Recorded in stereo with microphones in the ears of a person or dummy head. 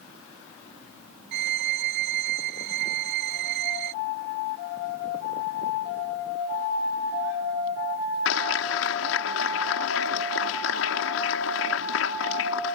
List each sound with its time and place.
1.3 s a violin: 55° right (ahead or behind)
8.2 s a clap: 70° left (ahead or behind)